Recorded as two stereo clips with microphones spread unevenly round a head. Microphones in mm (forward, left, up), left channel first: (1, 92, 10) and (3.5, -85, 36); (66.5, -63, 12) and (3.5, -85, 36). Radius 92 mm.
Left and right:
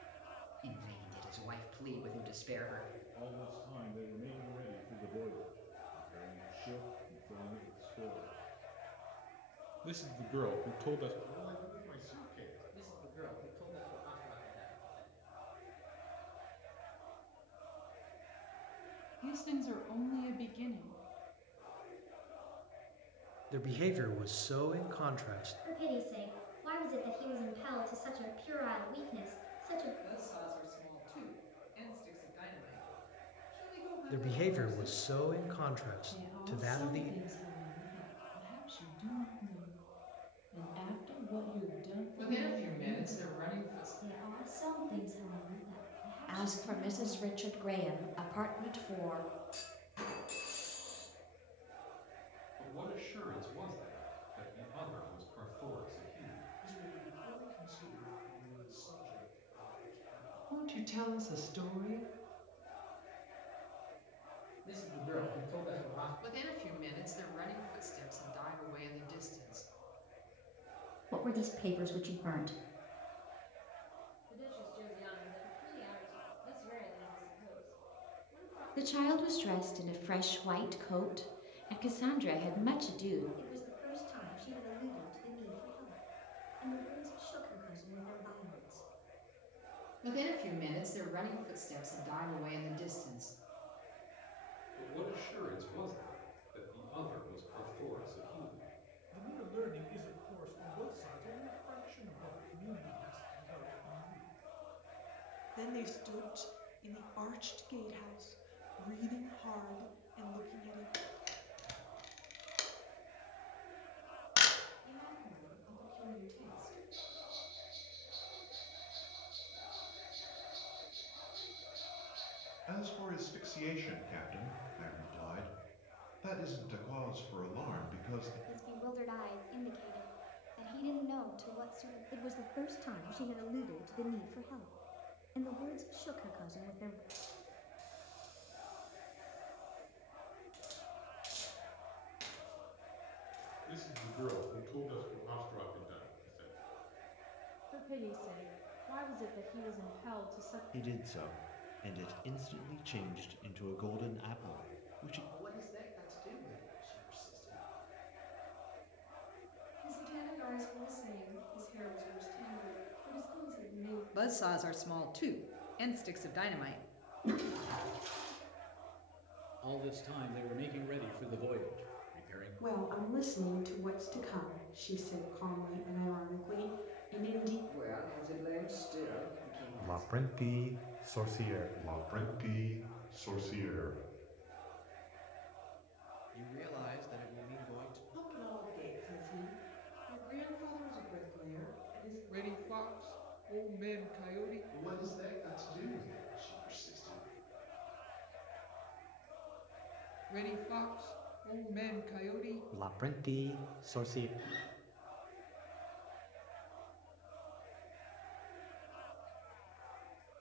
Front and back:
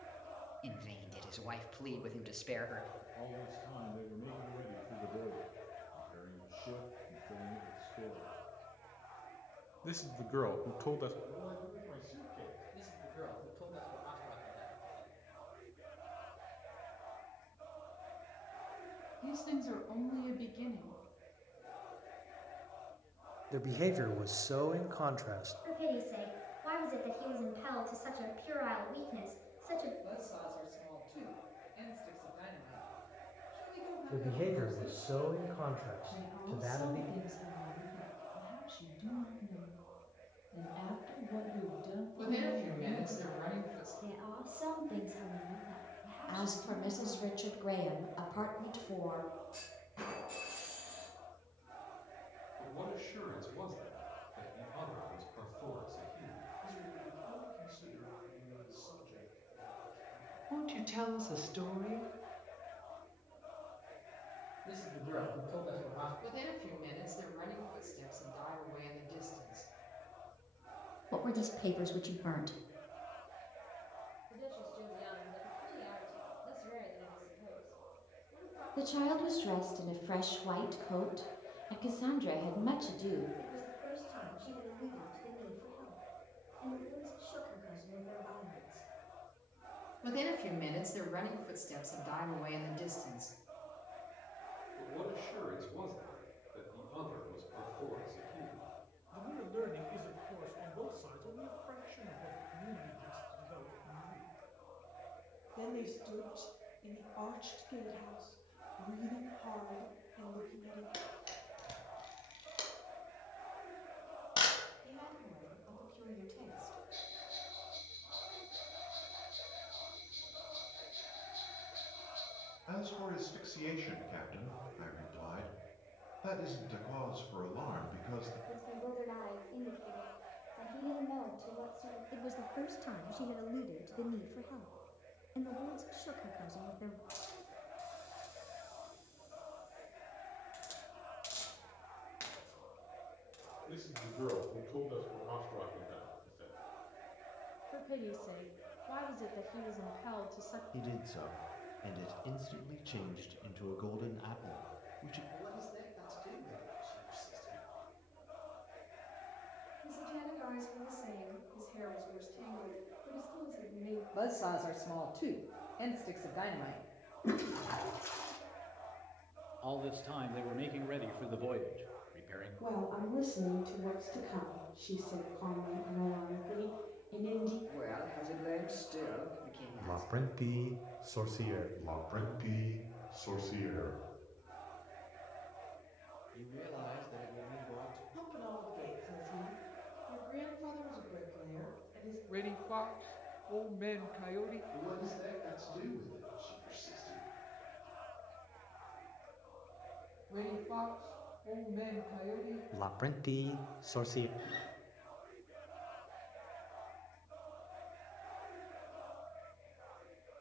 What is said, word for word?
In vain did his wife plead with him to spare her. All this time they were making ready for the boiler, preparing its shook and filling it with spills. This is the girl who told us. Where did I leave my suitcase? This is the girl who told us what not to lock the hat. These things are only a beginning. Their behavior was so in contrast. For pity's sake, why was it that he was impelled to such a puerile weakness, such a... Those saws are small too, and sticks of dynamite. Shall we go? Their behavior was so in contrast to that of the... things, however, that perhaps you do not know. And after what you've done... Within a few minutes, they're running footsteps. There are some things, however, that perhaps... As for Missus Richard Graham, apartment four... But what assurance was there that the other was perforce a human? As we have before considered the subject of the cabin. Won't you tell us a story? This is the girl who told us what not... Within a few minutes, their running footsteps had died away in the distance. What were these papers which you burnt? The Duchess Josiana has a peculiarity, less rare than it is supposed. The child was dressed in a fresh white coat, and Cassandra had much ado. It was the first time she had alluded to the need for help, and words shook her cousin with their violence. Within a few minutes, their running footsteps had died away in the distance. But what assurance was there that the other was perforce a human? The mere learning is, of course, on both sides only a fraction of what the community has to develop in youth. Then they stood in the arched gatehouse, breathing hard and looking at it. They had, however, a peculiar taste. As for asphyxiation, Captain, I replied, that isn't a cause for alarm because... His bewildered eyes indicated that he didn't know to what sort of... It was the first time she had alluded to the need for help, and the words shook her cousin with their... This is the girl who told us what Ostrog had done, he said. For pity's sake, why was it that he was impelled to such... He did so, and it instantly changed into a golden apple, which it... What has that got to do with it? She persisted. His satanic eyes were the same, his hair was worse tangled, but his clothes had been made... Buzzsaws are small too, and sticks of dynamite. All this time they were making ready for the voyage, preparing... Well, I'm listening to what's to come, she said calmly and ironically, and indeed... Well, has it lain still? The king asked. L'apprenti sorcière. L'apprenti sorcière. You realize that it will be brought... Open all the gates, says he. Your grandfather was a bricklayer, and his... Reddy Fox, Old Man Coyote... What has that got to do with it? She persisted. Reddy Fox, Old Man Coyote... L'apprenti sorcière.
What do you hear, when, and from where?
0.6 s a man speaking: 65° right, 1.3 m
3.1 s a man speaking: 20° right, 0.9 m
9.8 s a man speaking: 40° right, 0.7 m
11.2 s a man speaking: 95° left, 3 m
12.7 s a man speaking: 20° right, 2 m
19.2 s a woman speaking: 30° left, 1.2 m
23.5 s a man speaking: 115° right, 0.6 m
25.6 s a woman speaking: 105° right, 2.5 m
30.0 s a woman speaking: 55° left, 3 m
34.1 s a man speaking: 120° left, 0.6 m
36.1 s a woman speaking: 30° left, 1.8 m
42.2 s a woman speaking: 55° left, 4 m
44.0 s a woman speaking: 100° right, 1.5 m
46.3 s a woman speaking: straight ahead, 1.5 m
49.5 s a clunk: 85° left, 3.5 m
52.6 s a man speaking: 5° right, 2.5 m
56.6 s a man speaking: 80° left, 3.5 m
60.5 s a woman speaking: 90° right, 1.6 m
64.7 s a man speaking: 40° left, 2.5 m
66.2 s a woman speaking: 80° left, 1.8 m
71.1 s a woman speaking: 15° right, 1.3 m
74.3 s a woman speaking: 40° left, 1.7 m
78.8 s a woman speaking: 55° left, 0.9 m
83.4 s a woman speaking: 80° left, 3 m
90.0 s a woman speaking: 40° right, 3 m
94.8 s a man speaking: 70° left, 2.5 m
99.1 s a man speaking: 95° right, 1.6 m
105.6 s a woman speaking: 65° left, 0.9 m
110.9 s a camera shutter: 55° left, 0.8 m
114.8 s a woman speaking: 85° right, 2 m
116.9 s a bell: 100° right, 2 m
122.7 s a man speaking: 40° left, 1.1 m
128.5 s a woman speaking: 100° left, 0.9 m
132.1 s a woman speaking: 20° left, 0.5 m
137.1 s a hiss: 35° right, 2 m
143.7 s a man speaking: 90° left, 4 m
147.7 s a woman speaking: 20° right, 0.8 m
150.7 s a man speaking: 35° left, 0.6 m
155.3 s a man speaking: 5° left, 3 m
159.8 s a woman speaking: 65° left, 4 m
164.1 s a woman speaking: 100° left, 0.6 m
167.2 s a toilet flushing: 40° right, 1.2 m
169.6 s a man speaking: 110° right, 0.7 m
172.6 s a woman speaking: 75° left, 1.3 m
177.7 s a man speaking: 55° right, 2.5 m
179.8 s a man speaking: 160° right, 0.6 m
181.8 s a man speaking: straight ahead, 2.0 m
186.3 s a man speaking: 55° left, 1.0 m
188.1 s a woman speaking: 55° left, 3.5 m
192.3 s a woman speaking: 50° right, 1.0 m
194.7 s a man speaking: 65° left, 3 m
200.3 s a woman speaking: 130° left, 0.8 m
202.7 s a man speaking: 20° right, 0.5 m
204.4 s a guitar: 25° left, 0.8 m